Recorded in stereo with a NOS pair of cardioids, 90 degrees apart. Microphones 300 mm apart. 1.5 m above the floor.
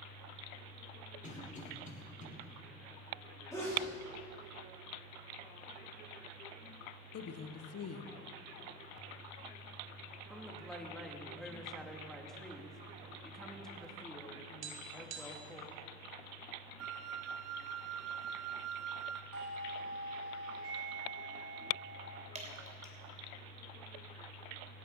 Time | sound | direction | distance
1.2 | a cough | 25° left | 5 m
3.5 | a sneeze | 10° left | 4 m
7.1 | a woman speaking | 55° left | 1.2 m
10.3 | a woman speaking | straight ahead | 2.5 m
14.6 | tapping | 55° right | 1.8 m
16.8 | a flute | 60° right | 0.8 m
19.3 | a doorbell | 50° right | 5.5 m
22.4 | dripping | 25° right | 3 m